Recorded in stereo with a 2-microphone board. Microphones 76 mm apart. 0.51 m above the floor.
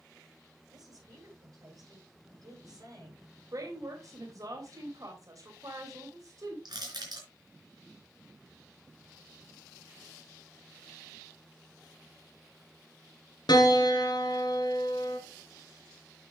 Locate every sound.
0.7 s a woman speaking: 55° right (ahead or behind), 7 m
3.5 s a woman speaking: 50° right (ahead or behind), 2.5 m
6.7 s crushing: 65° right (ahead or behind), 4 m
13.5 s a piano: 70° left (ahead or behind), 1.5 m